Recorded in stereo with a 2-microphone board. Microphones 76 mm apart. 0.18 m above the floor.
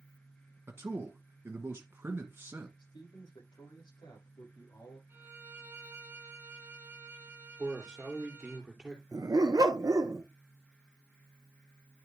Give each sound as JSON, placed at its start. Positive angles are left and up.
{"t": 0.7, "sound": "a man speaking", "side_deg": -30, "distance_m": 1.4}
{"t": 2.8, "sound": "a man speaking", "side_deg": 80, "distance_m": 7.5}
{"t": 5.1, "sound": "a violin", "side_deg": -25, "distance_m": 3.0}
{"t": 7.6, "sound": "a man speaking", "side_deg": -10, "distance_m": 3.5}
{"t": 9.1, "sound": "a dog barking", "side_deg": -55, "distance_m": 1.0}